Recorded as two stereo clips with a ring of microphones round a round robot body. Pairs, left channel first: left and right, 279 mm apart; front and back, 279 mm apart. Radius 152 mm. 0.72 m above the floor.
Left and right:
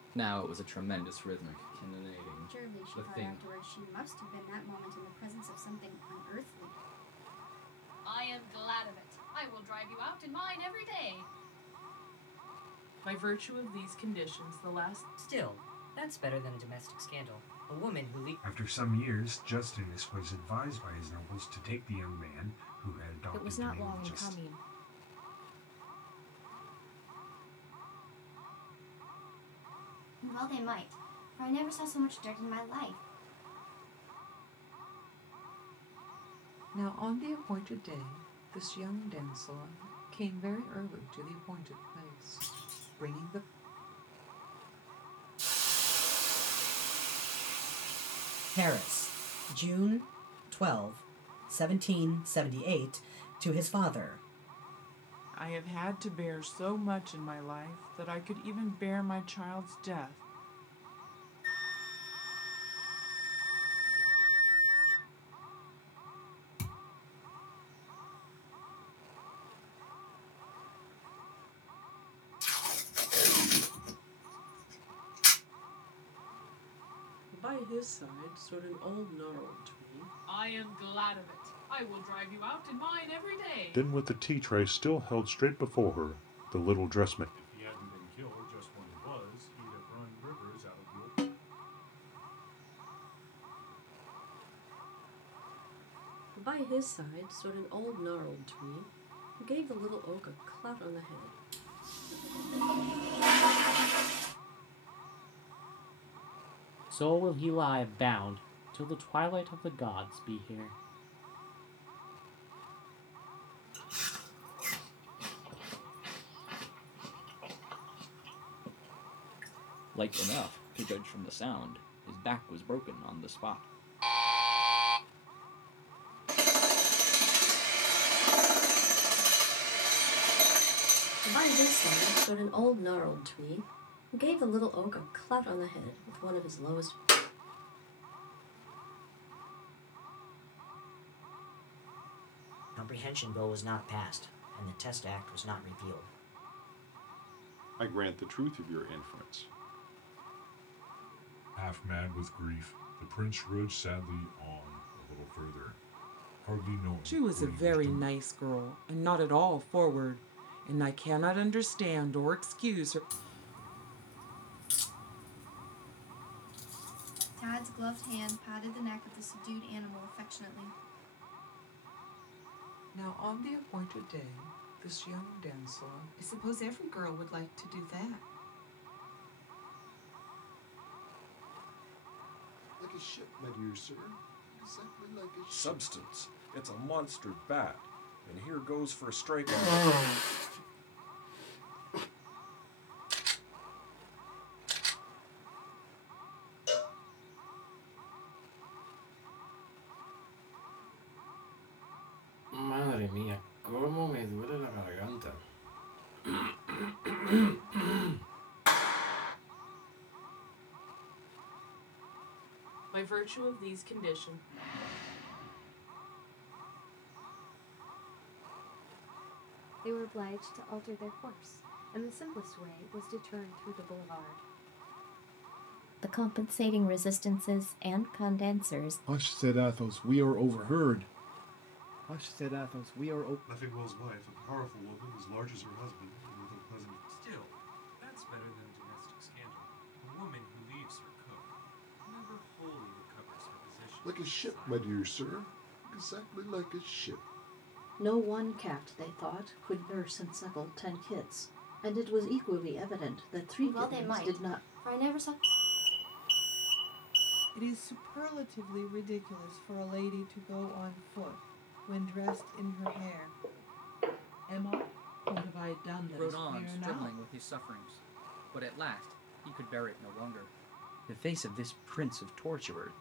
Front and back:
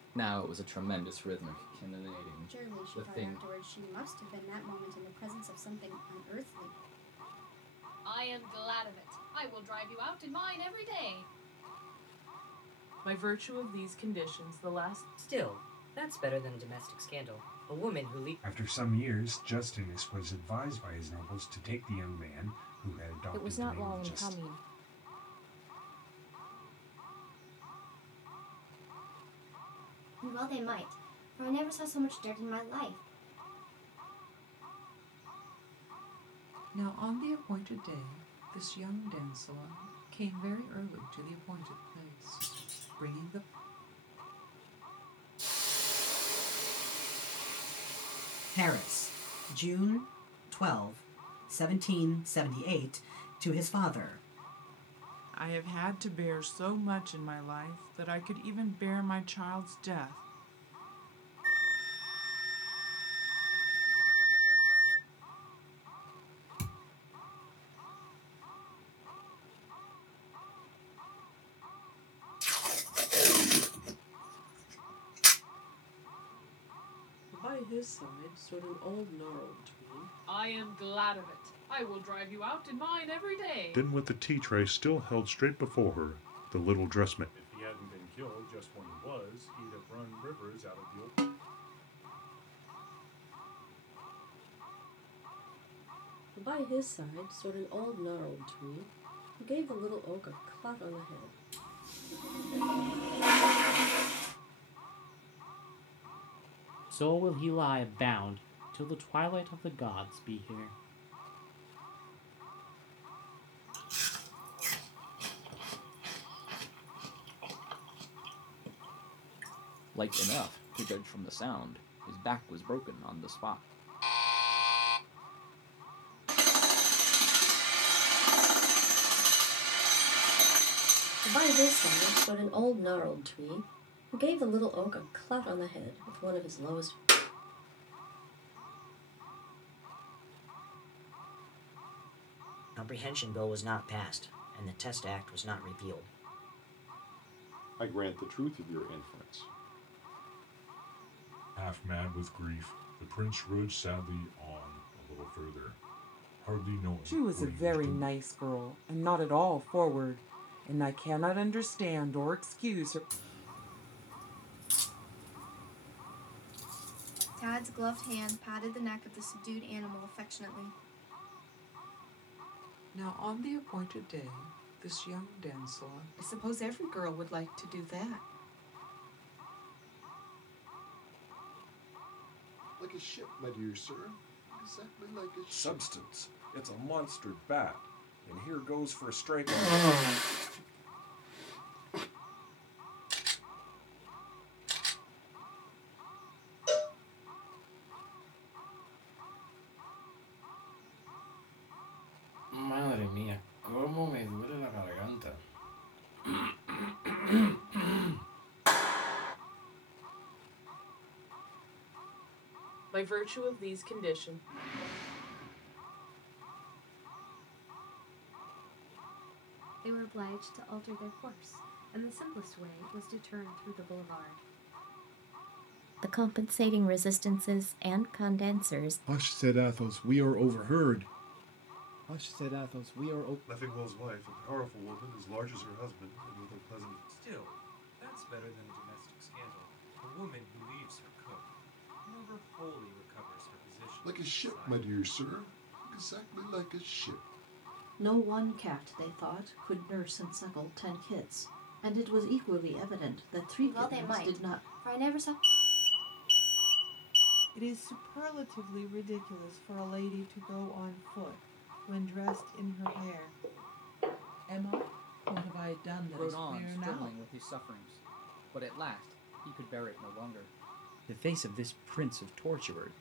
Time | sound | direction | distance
0.1 | a man speaking | 115° right | 0.6 m
2.5 | a woman speaking | 115° left | 2.0 m
8.1 | a woman speaking | 110° left | 3 m
13.0 | a woman speaking | 100° left | 4 m
15.2 | a man speaking | 95° left | 2.5 m
18.4 | a man speaking | 90° left | 3.5 m
23.3 | a woman speaking | 110° left | 0.8 m
30.2 | a woman speaking | 115° left | 2.5 m
36.7 | a woman speaking | 175° right | 1.3 m
42.4 | a clunk | 90° left | 3 m
45.4 | a hiss | 105° right | 0.9 m
48.5 | a man speaking | 40° right | 1.1 m
55.3 | a woman speaking | straight behind | 0.6 m
61.4 | a flute | 100° left | 5 m
66.6 | a thud | 120° left | 2.5 m
72.4 | tape being pulled | 90° left | 3 m
77.3 | a woman speaking | 65° right | 1.5 m
80.3 | a woman speaking | 95° left | 3 m
83.7 | a man speaking | 20° left | 0.7 m
87.3 | a man speaking | 90° left | 3 m
91.2 | a snare drum | 155° left | 0.8 m
96.4 | a woman speaking | 110° right | 1.4 m
101.5 | a toilet flushing | 100° right | 1.5 m
106.9 | a man speaking | 35° left | 0.6 m
113.7 | chewing | 175° right | 1.2 m
120.0 | a man speaking | 60° left | 0.5 m
124.0 | a buzzer | 5° right | 0.8 m
126.3 | hammering | 150° right | 1.1 m
131.2 | a woman speaking | 115° left | 2 m
137.1 | a clap | 135° left | 1.4 m
142.8 | a man speaking | 90° left | 2 m
147.8 | a man speaking | 75° right | 0.9 m
151.6 | a man speaking | 105° left | 3.5 m
157.1 | a woman speaking | 105° right | 0.7 m
163.1 | a crack | 105° left | 4 m
167.4 | a woman speaking | 90° left | 4 m
172.9 | a woman speaking | 90° left | 2 m
176.2 | a woman speaking | 90° left | 2.5 m
182.8 | a man speaking | 95° left | 2.5 m
185.5 | a man speaking | 50° left | 1.2 m
189.5 | a cough | 90° left | 1.5 m
193.1 | a camera shutter | 130° right | 1.7 m
196.7 | a cowbell | 85° left | 2.5 m
202.5 | a cough | 125° right | 2.0 m
208.7 | a clap | 80° left | 4.5 m
212.9 | a woman speaking | 90° left | 2.5 m
214.5 | a whoosh | 90° left | 3.5 m
219.8 | a woman speaking | 160° left | 1.4 m
226.0 | a woman speaking | 145° left | 0.6 m
229.1 | a man speaking | 150° right | 0.5 m
232.1 | a man speaking | 165° right | 0.5 m
233.5 | a man speaking | 80° left | 3 m
237.1 | a man speaking | 100° left | 4.5 m
244.0 | a man speaking | 170° right | 1.1 m
248.0 | a woman speaking | 175° left | 1.1 m
253.6 | a woman speaking | 135° right | 1.7 m
255.4 | an alarm | 90° left | 5 m
257.6 | a woman speaking | 55° left | 1.5 m
262.3 | footsteps | 165° right | 1.4 m
264.5 | a woman speaking | 140° left | 1.0 m
266.1 | a man speaking | 110° right | 0.6 m
271.1 | a man speaking | straight behind | 0.6 m